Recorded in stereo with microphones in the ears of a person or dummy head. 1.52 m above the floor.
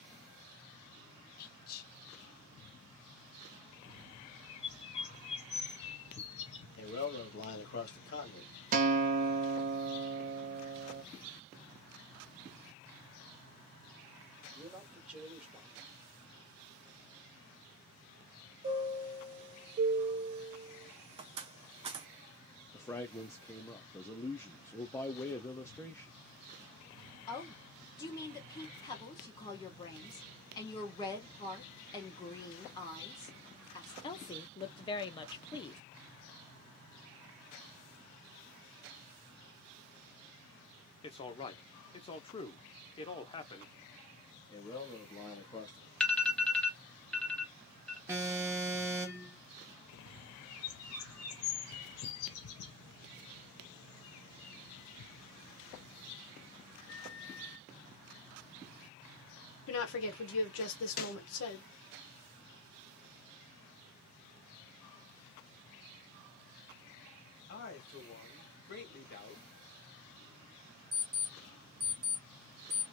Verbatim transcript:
A railroad line across the continent. You're not the Chinese one. Fragments came up as allusions or by way of illustration. Oh, do you mean the pink pebbles you call your brains, and your red heart and green eyes? Asked Elsie, looked very much pleased. It's all right. It's all true. It all happened. A railroad line across the... Do not forget what you have just this moment said. I, for one, greatly doubt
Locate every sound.
1.4 s whispering: 50° left (ahead or behind), 0.5 m
3.9 s a bird: 30° left (ahead or behind), 0.7 m
6.8 s a man speaking: 50° left (ahead or behind), 1.9 m
8.7 s a guitar: 45° right (ahead or behind), 0.7 m
14.5 s a man speaking: 10° right (ahead or behind), 1.8 m
18.6 s a chime: 25° right (ahead or behind), 0.7 m
22.7 s a man speaking: 10° left (ahead or behind), 0.5 m
27.3 s a woman speaking: 20° left (ahead or behind), 1.3 m
34.0 s a woman speaking: 20° left (ahead or behind), 0.5 m
41.0 s a man speaking: 30° left (ahead or behind), 0.8 m
44.5 s a man speaking: 15° left (ahead or behind), 1.6 m
46.0 s an alarm: centre (ahead or behind), 1.3 m
48.1 s an alarm: 20° right (ahead or behind), 1.4 m
49.9 s a bird: 75° left (ahead or behind), 0.8 m
56.9 s a microwave: 55° left (ahead or behind), 1.7 m
59.7 s a woman speaking: 70° left (ahead or behind), 1.3 m
61.0 s a snare drum: 45° left (ahead or behind), 0.7 m
67.5 s a man speaking: 50° left (ahead or behind), 1.9 m
70.9 s an alarm clock: 20° right (ahead or behind), 1.2 m